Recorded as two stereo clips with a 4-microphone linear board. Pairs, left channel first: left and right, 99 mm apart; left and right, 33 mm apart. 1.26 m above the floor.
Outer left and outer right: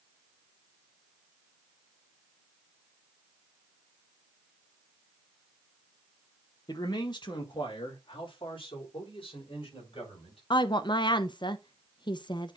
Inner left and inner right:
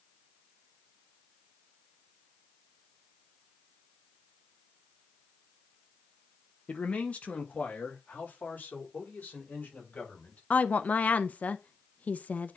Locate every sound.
6.7 s a man speaking: 40° left (ahead or behind), 1.5 m; by 10.4 s 65° left (ahead or behind), 5 m
10.5 s a woman speaking: 50° left (ahead or behind), 0.6 m